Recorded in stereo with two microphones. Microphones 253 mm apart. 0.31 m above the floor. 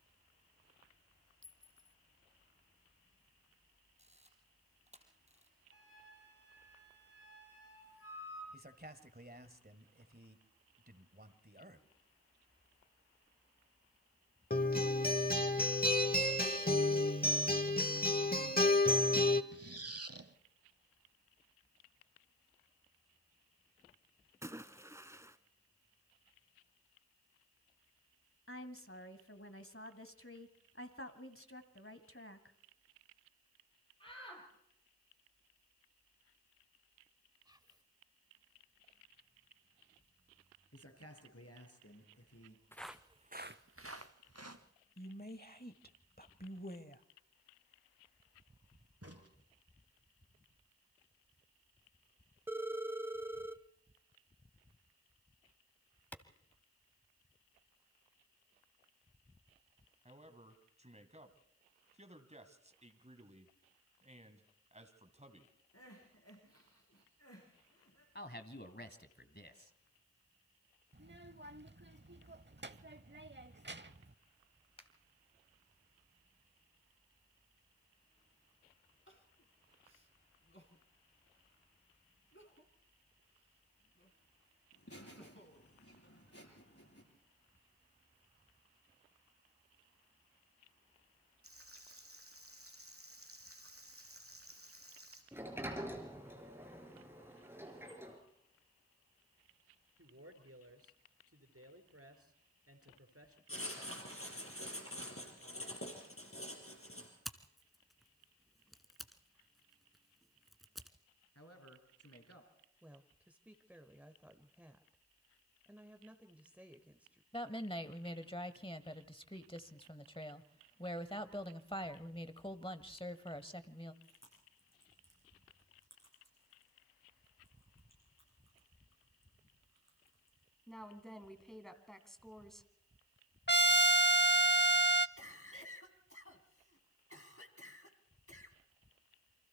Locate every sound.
1.4 s a clink: 50° right (ahead or behind), 1.2 m
4.0 s a camera shutter: 25° right (ahead or behind), 3.5 m
5.7 s a flute: 60° left (ahead or behind), 8.5 m
8.5 s a man speaking: 40° right (ahead or behind), 1.8 m
14.5 s a guitar: 35° left (ahead or behind), 1.0 m
19.5 s a squeak: 65° right (ahead or behind), 0.8 m
24.4 s a splash: 10° right (ahead or behind), 0.9 m
28.5 s a woman speaking: 55° left (ahead or behind), 1.7 m
34.0 s a shout: 20° left (ahead or behind), 8.5 m
37.5 s whispering: 15° right (ahead or behind), 1.3 m
40.7 s a man speaking: 70° left (ahead or behind), 5.5 m
42.7 s footsteps: 10° left (ahead or behind), 1.1 m; by 44.6 s 80° right, 2 m
45.0 s a woman speaking: 35° left (ahead or behind), 1.2 m
49.0 s a crack: 70° right (ahead or behind), 3.5 m
52.5 s a phone ringing: 10° right (ahead or behind), 0.9 m
56.1 s a clap: 5° left (ahead or behind), 1.4 m
60.0 s a man speaking: 25° right (ahead or behind), 2 m
65.7 s crying: 70° left (ahead or behind), 6.5 m
68.2 s a man speaking: 40° left (ahead or behind), 1.8 m
70.9 s a child speaking: 45° right (ahead or behind), 0.8 m
74.8 s a finger snap: 25° left (ahead or behind), 1.7 m
79.1 s crying: 55° left (ahead or behind), 2.5 m
84.7 s laughter: 65° left (ahead or behind), 8 m
91.4 s frying: 60° right (ahead or behind), 4.5 m
95.3 s a sliding door: 10° right (ahead or behind), 4 m
100.0 s a man speaking: 65° right (ahead or behind), 4.5 m
103.5 s writing: 60° left (ahead or behind), 5 m
107.2 s scissors: centre (ahead or behind), 1.3 m
111.3 s a man speaking: 70° left (ahead or behind), 4.5 m
112.8 s a woman speaking: 5° right (ahead or behind), 1.3 m
117.3 s a woman speaking: 20° left (ahead or behind), 1.1 m
124.0 s chewing: 80° left, 9 m
130.7 s a woman speaking: centre (ahead or behind), 2 m
133.5 s a trumpet: 45° left (ahead or behind), 0.6 m
135.2 s a cough: 60° left (ahead or behind), 2.5 m